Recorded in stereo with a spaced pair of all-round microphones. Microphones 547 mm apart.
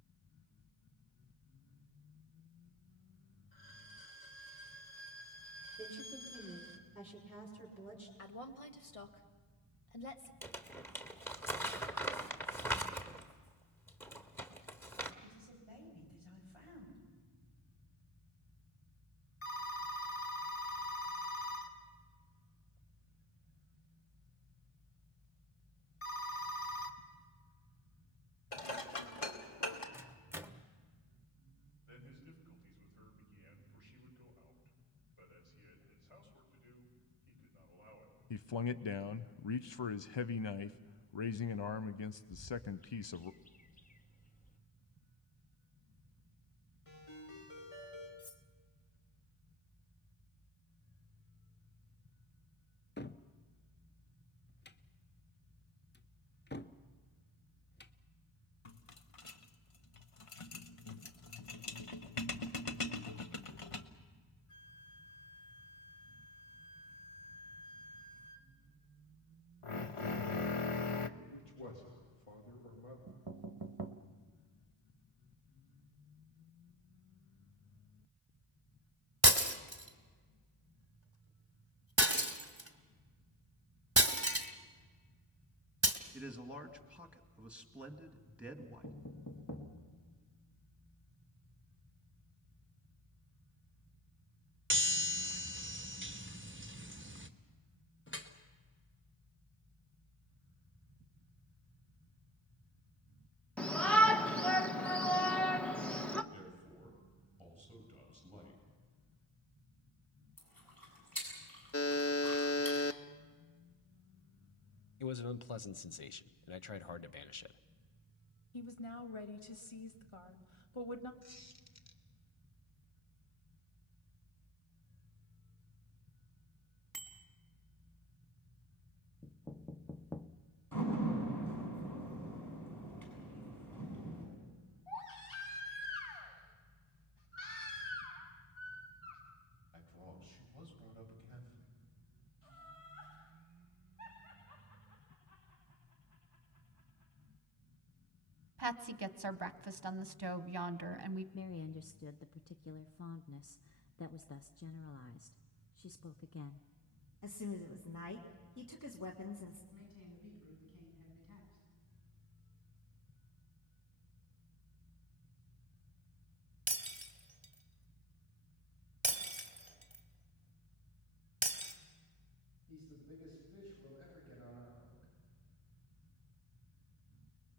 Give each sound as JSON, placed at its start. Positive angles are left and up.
{"t": 3.5, "sound": "a violin", "side_deg": 40, "distance_m": 2.0}
{"t": 5.8, "sound": "a woman speaking", "side_deg": 10, "distance_m": 5.5}
{"t": 8.2, "sound": "a woman speaking", "side_deg": 80, "distance_m": 1.8}
{"t": 10.4, "sound": "crumpling", "side_deg": 5, "distance_m": 1.5}
{"t": 15.2, "sound": "a man speaking", "side_deg": 60, "distance_m": 8.5}
{"t": 19.4, "sound": "a phone ringing", "side_deg": 70, "distance_m": 1.7}
{"t": 28.5, "sound": "dishes clattering", "side_deg": 75, "distance_m": 2.5}
{"t": 29.9, "sound": "a microwave", "side_deg": -5, "distance_m": 1.0}
{"t": 31.9, "sound": "a man speaking", "side_deg": 70, "distance_m": 6.0}
{"t": 38.3, "sound": "a man speaking", "side_deg": 55, "distance_m": 0.6}
{"t": 42.3, "sound": "a bird", "side_deg": 15, "distance_m": 0.7}
{"t": 46.9, "sound": "a ringtone", "side_deg": 75, "distance_m": 7.5}
{"t": 48.2, "sound": "cutlery clinking", "side_deg": 45, "distance_m": 1.1}
{"t": 53.0, "sound": "a cupboard door", "side_deg": 20, "distance_m": 0.6}
{"t": 58.6, "sound": "a rattle", "side_deg": 70, "distance_m": 1.1}
{"t": 64.5, "sound": "a flute", "side_deg": 65, "distance_m": 1.7}
{"t": 69.6, "sound": "a drill", "side_deg": 65, "distance_m": 1.0}
{"t": 71.2, "sound": "a man speaking", "side_deg": 75, "distance_m": 3.0}
{"t": 73.1, "sound": "knocking", "side_deg": -40, "distance_m": 1.1}
{"t": 79.2, "sound": "breaking glass", "side_deg": -25, "distance_m": 1.7}
{"t": 86.1, "sound": "a man speaking", "side_deg": 0, "distance_m": 2.5}
{"t": 88.6, "sound": "knocking", "side_deg": 35, "distance_m": 2.0}
{"t": 94.7, "sound": "a chime", "side_deg": -20, "distance_m": 1.1}
{"t": 98.1, "sound": "dripping", "side_deg": 20, "distance_m": 1.3}
{"t": 103.6, "sound": "a shout", "side_deg": 0, "distance_m": 1.2}
{"t": 106.3, "sound": "a man speaking", "side_deg": -15, "distance_m": 7.5}
{"t": 110.4, "sound": "chewing", "side_deg": 40, "distance_m": 7.5}
{"t": 111.7, "sound": "a buzzer", "side_deg": 25, "distance_m": 0.7}
{"t": 115.0, "sound": "a man speaking", "side_deg": 60, "distance_m": 0.8}
{"t": 118.5, "sound": "a woman speaking", "side_deg": 60, "distance_m": 1.8}
{"t": 121.2, "sound": "a squeak", "side_deg": 30, "distance_m": 1.3}
{"t": 126.9, "sound": "a bicycle bell", "side_deg": 0, "distance_m": 2.0}
{"t": 129.2, "sound": "knocking", "side_deg": 5, "distance_m": 0.5}
{"t": 130.7, "sound": "a door slam", "side_deg": 5, "distance_m": 7.0}
{"t": 134.9, "sound": "a baby crying", "side_deg": 60, "distance_m": 8.0}
{"t": 139.7, "sound": "a man speaking", "side_deg": 60, "distance_m": 6.5}
{"t": 142.4, "sound": "laughter", "side_deg": 35, "distance_m": 5.0}
{"t": 148.6, "sound": "a woman speaking", "side_deg": -45, "distance_m": 0.9}
{"t": 151.3, "sound": "a woman speaking", "side_deg": 30, "distance_m": 0.5}
{"t": 157.2, "sound": "a woman speaking", "side_deg": 35, "distance_m": 1.7}
{"t": 159.7, "sound": "a man speaking", "side_deg": 35, "distance_m": 9.5}
{"t": 166.7, "sound": "breaking glass", "side_deg": -15, "distance_m": 2.0}
{"t": 172.7, "sound": "a man speaking", "side_deg": 30, "distance_m": 8.0}